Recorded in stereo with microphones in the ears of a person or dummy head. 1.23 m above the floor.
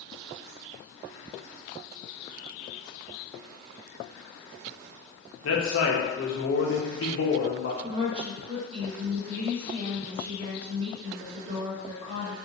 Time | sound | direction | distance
5.4 | a man speaking | 70° left (ahead or behind) | 0.9 m
7.8 | a woman speaking | 35° right (ahead or behind) | 1.1 m